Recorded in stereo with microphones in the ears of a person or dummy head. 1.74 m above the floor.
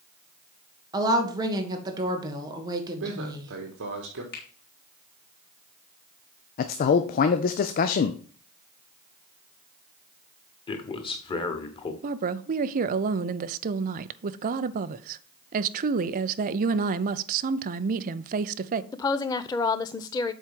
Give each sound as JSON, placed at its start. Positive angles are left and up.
{"t": 0.9, "sound": "a woman speaking", "side_deg": -20, "distance_m": 1.6}
{"t": 3.0, "sound": "a man speaking", "side_deg": -65, "distance_m": 1.5}
{"t": 4.3, "sound": "a finger snap", "side_deg": 50, "distance_m": 2.0}
{"t": 6.6, "sound": "a man speaking", "side_deg": 50, "distance_m": 0.6}
{"t": 10.7, "sound": "a man speaking", "side_deg": 25, "distance_m": 1.2}
{"t": 12.0, "sound": "a woman speaking", "side_deg": -40, "distance_m": 0.5}
{"t": 18.9, "sound": "a woman speaking", "side_deg": 20, "distance_m": 0.5}